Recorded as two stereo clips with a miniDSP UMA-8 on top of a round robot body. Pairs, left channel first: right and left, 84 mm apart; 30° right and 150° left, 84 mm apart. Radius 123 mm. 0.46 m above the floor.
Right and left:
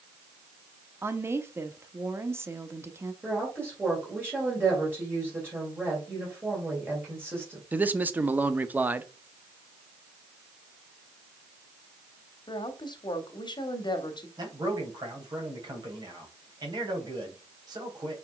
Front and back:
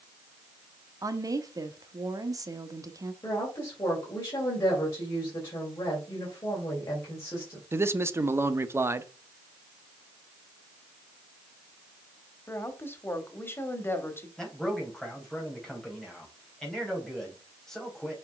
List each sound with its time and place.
1.0 s a woman speaking: 135° left, 1.2 m
3.2 s a woman speaking: 25° left, 3 m
7.7 s a man speaking: 135° left, 0.8 m
12.5 s a woman speaking: 90° right, 1.5 m
14.4 s a man speaking: 55° left, 3.5 m